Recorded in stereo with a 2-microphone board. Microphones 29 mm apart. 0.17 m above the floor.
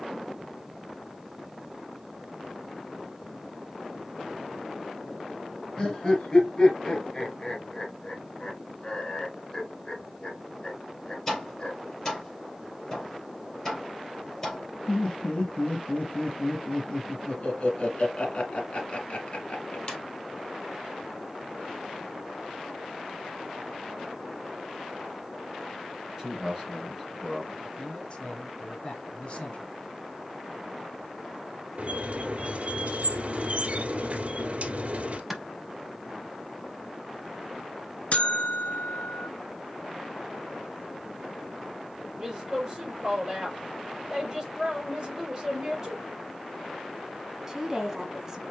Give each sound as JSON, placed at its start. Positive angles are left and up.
{"t": 5.8, "sound": "laughter", "side_deg": 25, "distance_m": 2.5}
{"t": 11.3, "sound": "tapping", "side_deg": 15, "distance_m": 3.5}
{"t": 14.9, "sound": "laughter", "side_deg": 45, "distance_m": 1.6}
{"t": 19.9, "sound": "a ringtone", "side_deg": 30, "distance_m": 2.0}
{"t": 26.1, "sound": "a man speaking", "side_deg": -20, "distance_m": 3.5}
{"t": 27.6, "sound": "a man speaking", "side_deg": 40, "distance_m": 2.0}
{"t": 31.8, "sound": "a squeak", "side_deg": -50, "distance_m": 1.2}
{"t": 35.3, "sound": "a clap", "side_deg": -5, "distance_m": 1.1}
{"t": 38.1, "sound": "a buzzer", "side_deg": 55, "distance_m": 0.8}
{"t": 42.2, "sound": "a woman speaking", "side_deg": -10, "distance_m": 3.0}
{"t": 47.5, "sound": "a woman speaking", "side_deg": -20, "distance_m": 1.1}